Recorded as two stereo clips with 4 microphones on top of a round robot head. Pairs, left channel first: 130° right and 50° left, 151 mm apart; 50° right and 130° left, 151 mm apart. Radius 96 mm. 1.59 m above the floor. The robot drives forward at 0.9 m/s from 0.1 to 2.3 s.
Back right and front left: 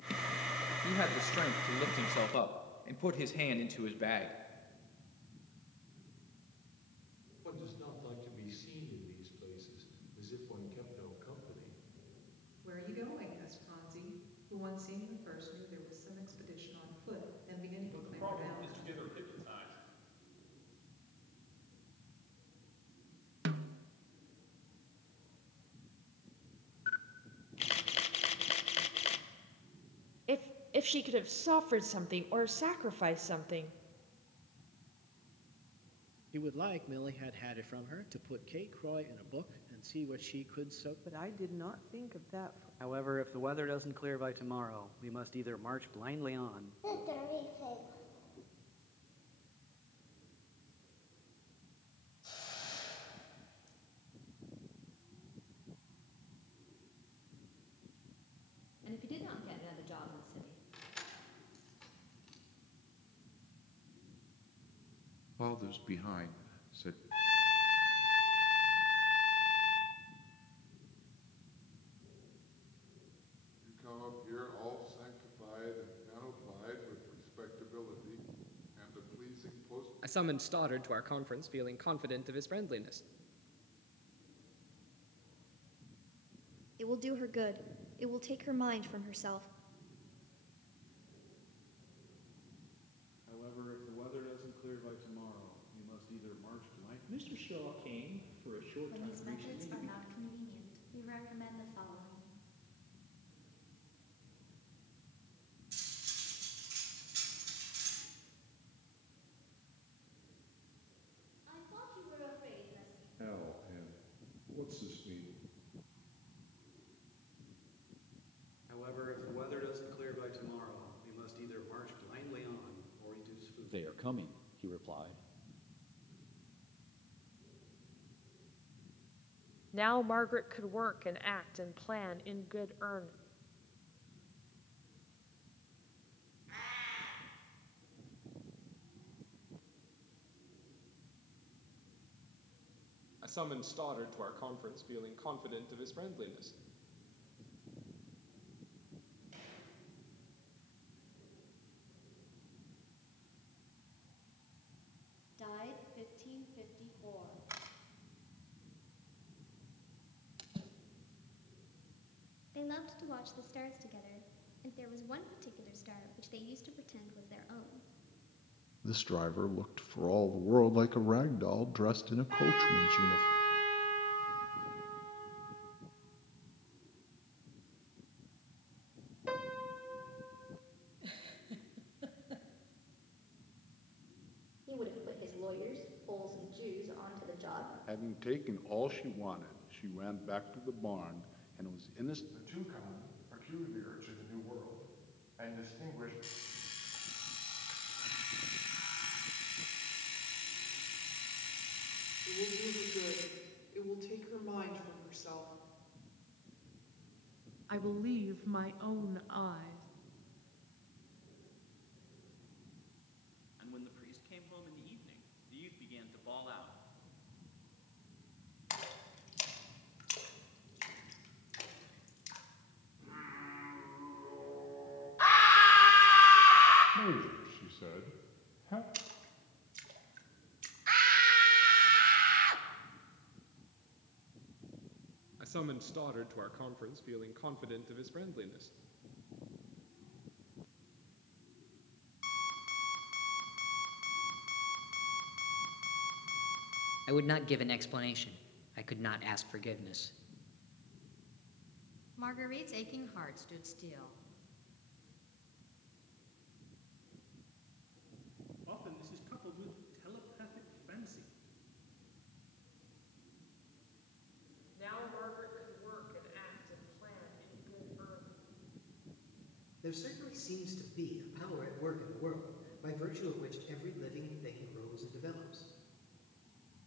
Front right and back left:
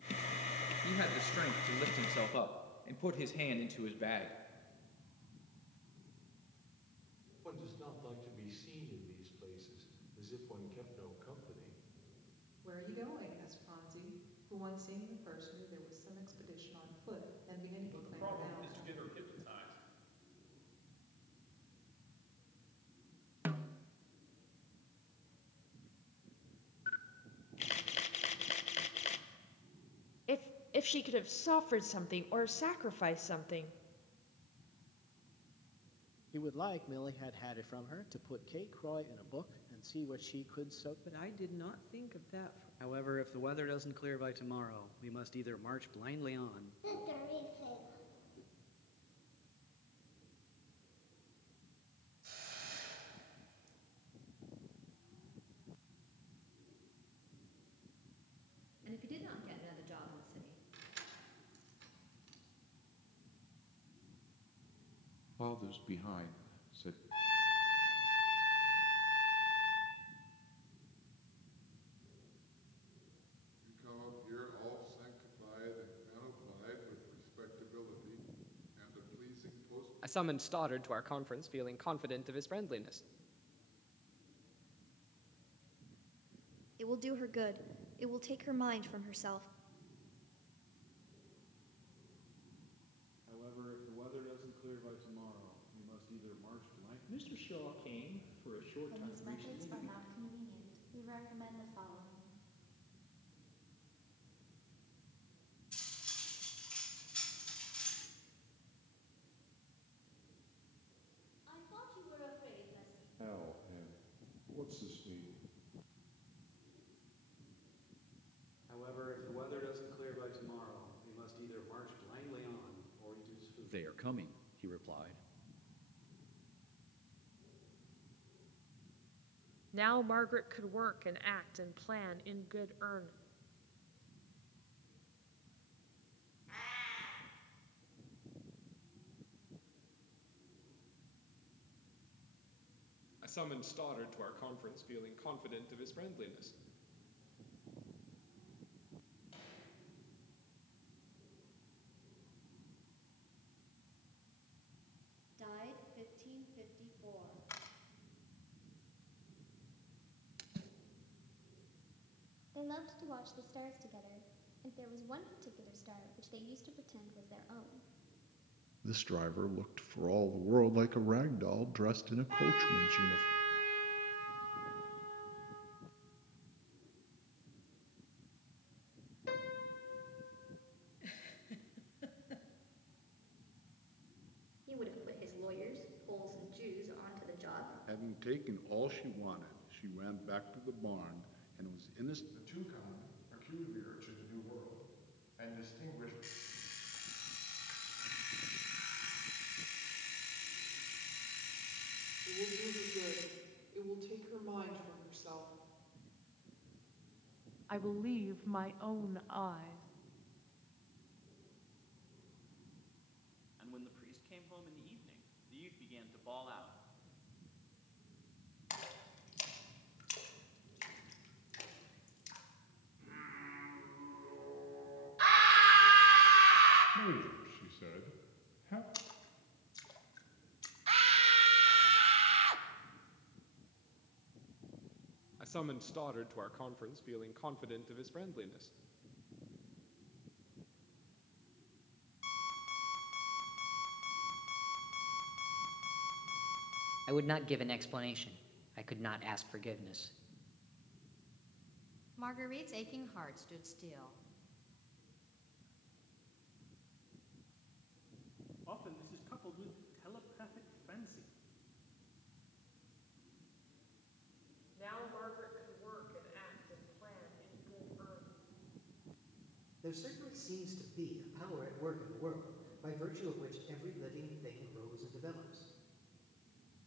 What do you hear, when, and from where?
0.8 s a man speaking: 55° right, 2 m; by 4.3 s 95° right, 1.7 m
7.4 s a man speaking: 140° right, 6 m
12.6 s a woman speaking: 65° left, 6 m
17.9 s a man speaking: 95° left, 6.5 m
23.4 s a snare drum: 55° left, 0.8 m
26.9 s a camera shutter: 90° right, 0.7 m
30.3 s a woman speaking: straight ahead, 1.1 m
36.3 s a man speaking: 20° left, 0.8 m
41.0 s a woman speaking: 25° right, 1.3 m
42.8 s a man speaking: 30° right, 0.9 m
46.8 s a child speaking: 60° right, 2.5 m
52.2 s a hiss: 165° left, 3 m
58.9 s a woman speaking: 170° left, 3 m
60.7 s keys jangling: 140° left, 3.5 m
65.4 s a man speaking: 105° right, 1.2 m
67.1 s a trumpet: 100° right, 1.6 m
73.6 s a man speaking: 130° left, 5 m
80.0 s a man speaking: 45° left, 0.6 m
86.8 s a woman speaking: 90° left, 0.9 m
93.3 s a man speaking: 175° right, 2.5 m
97.1 s a man speaking: 5° left, 2.5 m
98.9 s a woman speaking: 160° right, 4.5 m
105.7 s cutlery clinking: 35° left, 2.5 m
111.5 s a woman speaking: 5° left, 7.5 m
113.2 s a man speaking: 80° left, 2 m
118.7 s a man speaking: 115° right, 5.5 m
123.6 s a man speaking: 105° left, 0.8 m
129.7 s a woman speaking: 145° left, 0.6 m
136.5 s a cat meowing: 35° left, 7.5 m
143.2 s a man speaking: 15° right, 2 m
149.3 s a gunshot: 5° left, 8.5 m
155.4 s a woman speaking: 175° left, 3.5 m
157.5 s a camera shutter: straight ahead, 1.1 m
160.4 s a splash: 110° left, 1.2 m
162.5 s a woman speaking: 160° right, 2.5 m
168.8 s a man speaking: 170° left, 0.7 m
172.3 s a trumpet: 85° left, 8 m
179.3 s a piano: 35° right, 1.3 m
181.0 s a giggle: 10° right, 1.6 m
184.7 s a woman speaking: 115° left, 5 m
187.9 s a man speaking: 140° left, 1.3 m
192.3 s a man speaking: 25° right, 8 m
196.2 s an alarm clock: 75° right, 3 m
202.3 s a woman speaking: 170° right, 5.5 m
207.7 s a woman speaking: 50° left, 1.5 m
213.6 s a man speaking: 140° right, 3 m
218.7 s a splash: 90° right, 2.5 m
223.0 s singing: 110° left, 6 m
225.2 s a scream: 150° left, 6 m
226.9 s a man speaking: 70° right, 2 m
228.9 s a splash: 15° left, 1.7 m
230.9 s a scream: 80° left, 1.7 m
235.4 s a man speaking: 40° left, 0.9 m
242.2 s an alarm clock: 100° right, 4 m
247.1 s a man speaking: 145° right, 1.1 m
252.2 s a woman speaking: 140° right, 2 m
258.7 s a man speaking: 30° left, 3 m
264.8 s a woman speaking: 125° right, 7 m
269.8 s a man speaking: 150° right, 5 m